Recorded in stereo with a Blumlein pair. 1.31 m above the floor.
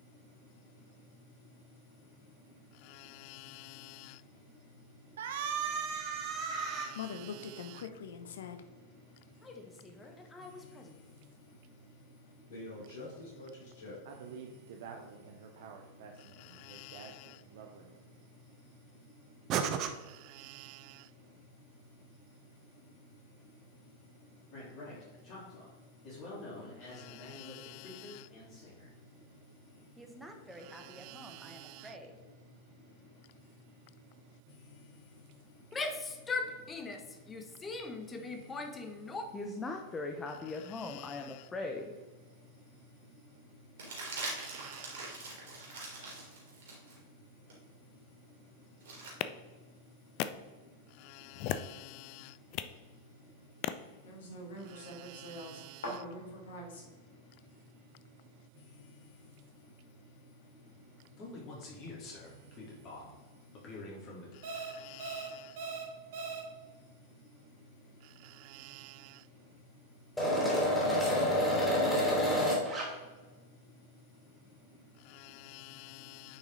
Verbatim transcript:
Mother looked at them quickly and said, I didn't see her, and I was present. They know just as much as Jeff. I believe devoutly in her power of fascinating, her dazzling, lovely. Frank Wright, a Choctaw, is well known as an evangelistic preacher and singer. He is not very happy at home, I am afraid. Mister Penis, you seem to be pointing north. He is not very happy at home, I am afraid. Once a year, sir, pleaded Bob, appearing from the...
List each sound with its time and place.
5.2 s a shout: 60° right, 0.7 m; by 6.8 s 30° right, 2 m
7.0 s a woman speaking: 60° left, 1.0 m
9.4 s a woman speaking: 15° left, 1.8 m
12.5 s a man speaking: 60° left, 4 m
14.1 s a man speaking: 55° right, 0.8 m
19.5 s breathing: 35° right, 0.8 m
24.5 s a man speaking: 45° left, 3.5 m
30.0 s a woman speaking: 5° right, 1.4 m
35.7 s a shout: 15° left, 1.3 m
39.3 s a woman speaking: 15° left, 0.9 m
43.8 s crumpling: 60° right, 3.5 m
49.2 s a clap: 40° left, 0.5 m
54.0 s a woman speaking: 60° left, 2.5 m
55.8 s a thud: 70° left, 2.5 m
61.2 s a man speaking: 35° left, 3.5 m
64.4 s an alarm clock: 55° right, 1.8 m
70.2 s a drill: 5° left, 3.5 m
72.7 s a zipper: 15° right, 3 m